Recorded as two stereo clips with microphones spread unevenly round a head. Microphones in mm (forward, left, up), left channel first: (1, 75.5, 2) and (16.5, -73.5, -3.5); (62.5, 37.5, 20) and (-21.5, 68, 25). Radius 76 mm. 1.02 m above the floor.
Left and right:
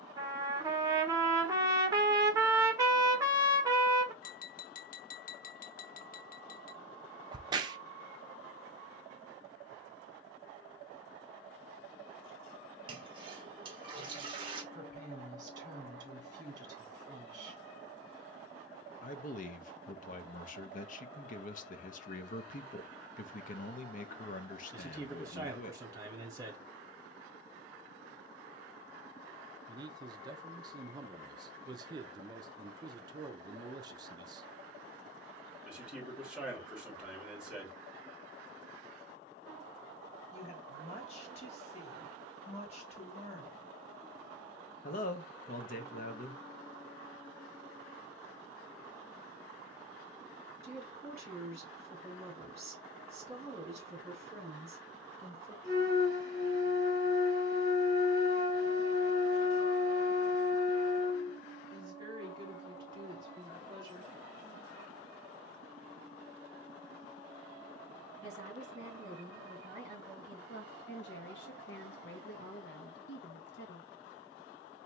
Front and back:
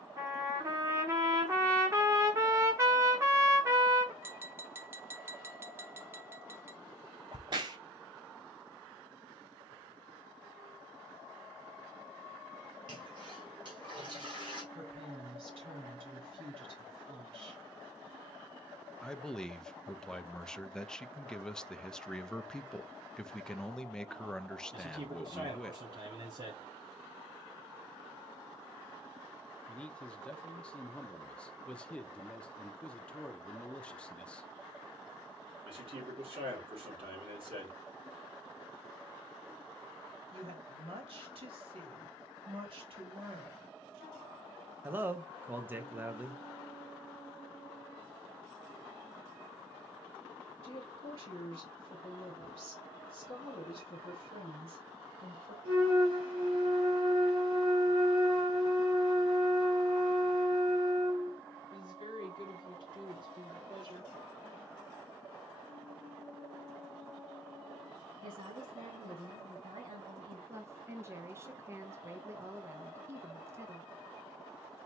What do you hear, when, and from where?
0.2 s a trumpet: 145° right, 1.1 m
4.2 s tapping: 105° left, 0.7 m
7.3 s a crack: 145° right, 0.5 m
12.9 s a toilet flushing: 145° right, 1.0 m
14.7 s a woman speaking: 150° right, 2.5 m
19.0 s a man speaking: 60° left, 0.5 m
24.7 s a man speaking: 150° right, 1.9 m
29.7 s a man speaking: 80° right, 0.5 m
35.6 s a man speaking: 170° right, 2.5 m
40.3 s a woman speaking: 145° left, 2 m
44.8 s a man speaking: 95° left, 0.9 m
50.6 s a woman speaking: 155° right, 2.5 m
55.6 s a flute: 150° right, 2 m
61.7 s a woman speaking: 150° right, 3 m
68.2 s a woman speaking: 150° right, 2.5 m
70.5 s a woman speaking: 100° left, 0.7 m